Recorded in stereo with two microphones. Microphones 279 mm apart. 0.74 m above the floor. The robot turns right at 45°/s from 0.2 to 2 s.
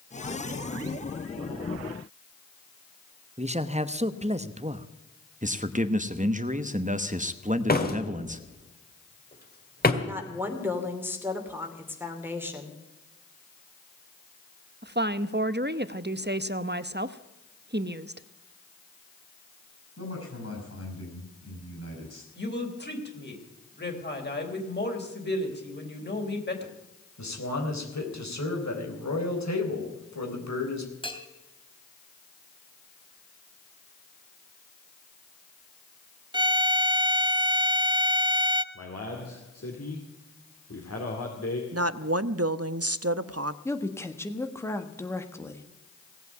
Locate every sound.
3.4 s a man speaking: 25° right (ahead or behind), 0.8 m
5.4 s a man speaking: 25° right (ahead or behind), 0.9 m
7.7 s a door slam: 35° left (ahead or behind), 1.9 m
10.0 s a woman speaking: 5° right (ahead or behind), 3 m
14.8 s a woman speaking: 40° right (ahead or behind), 0.6 m
20.0 s a man speaking: 60° left (ahead or behind), 8 m
22.4 s a woman speaking: 40° left (ahead or behind), 3 m
27.2 s a man speaking: 75° left (ahead or behind), 3.5 m
31.0 s a bell: 20° left (ahead or behind), 2.5 m
36.3 s a violin: 15° right (ahead or behind), 0.6 m
38.7 s a man speaking: 60° left (ahead or behind), 2.5 m
41.7 s a woman speaking: 60° right (ahead or behind), 0.7 m
43.6 s a woman speaking: 10° left (ahead or behind), 1.3 m